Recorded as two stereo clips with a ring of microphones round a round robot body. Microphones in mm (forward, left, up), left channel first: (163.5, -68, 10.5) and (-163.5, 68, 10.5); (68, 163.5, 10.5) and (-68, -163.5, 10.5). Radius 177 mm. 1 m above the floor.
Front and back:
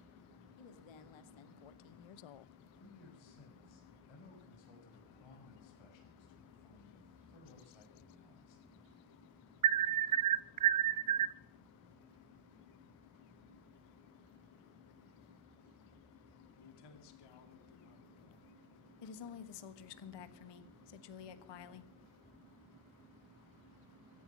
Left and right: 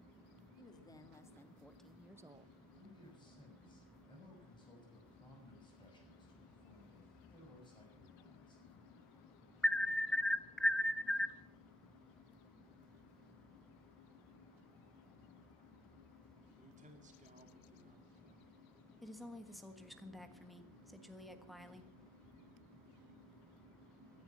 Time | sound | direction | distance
0.6 | a woman speaking | 10° right | 1.8 m
2.7 | a man speaking | 10° right | 6 m
9.6 | an alarm | 155° left | 0.5 m
16.6 | a man speaking | 40° right | 2.5 m
19.0 | a woman speaking | 20° right | 1.4 m